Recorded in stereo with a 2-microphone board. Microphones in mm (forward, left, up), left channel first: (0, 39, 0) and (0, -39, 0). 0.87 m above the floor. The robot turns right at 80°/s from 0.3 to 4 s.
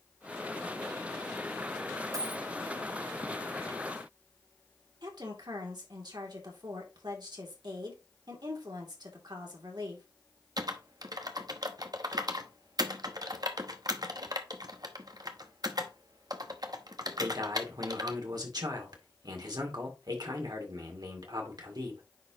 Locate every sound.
2.1 s a dropped coin: 50° right (ahead or behind), 1.1 m; by 2.4 s 55° right (ahead or behind), 1.1 m
5.0 s a woman speaking: 60° right (ahead or behind), 2.5 m
10.6 s typing on a keyboard: 55° right (ahead or behind), 0.9 m
17.2 s a man speaking: 55° right (ahead or behind), 2.0 m